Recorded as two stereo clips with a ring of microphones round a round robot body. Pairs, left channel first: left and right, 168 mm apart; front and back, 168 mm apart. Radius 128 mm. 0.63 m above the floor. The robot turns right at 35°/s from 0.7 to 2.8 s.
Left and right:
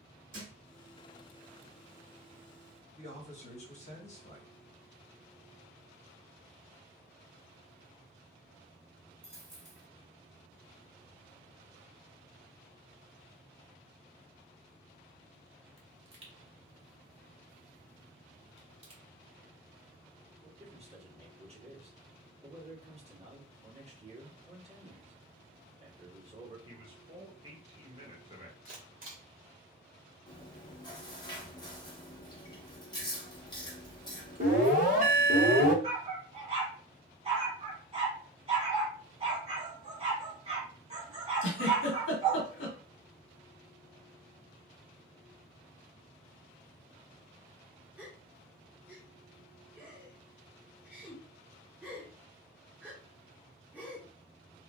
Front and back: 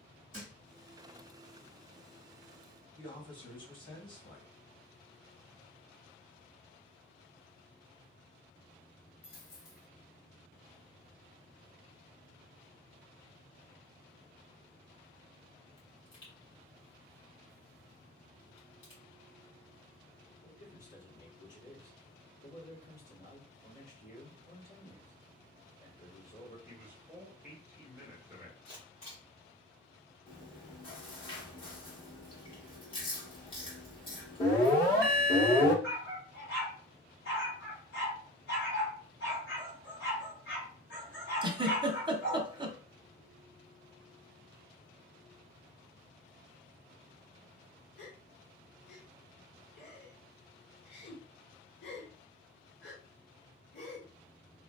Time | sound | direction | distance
0.3 | a thud | 110° right | 1.9 m
3.0 | a man speaking | 55° left | 1.6 m
9.2 | a dropped coin | 25° right | 1.9 m
15.8 | a pop | 35° right | 1.9 m
20.4 | a man speaking | 40° right | 1.7 m
26.7 | a man speaking | 105° right | 1.0 m
28.6 | a camera shutter | 60° right | 1.5 m
30.3 | chewing | 40° left | 1.3 m
34.4 | an alarm | 65° right | 1.4 m
35.8 | a dog barking | 35° right | 1.4 m
41.4 | a giggle | 115° left | 0.8 m
48.0 | a gasp | 10° right | 1.3 m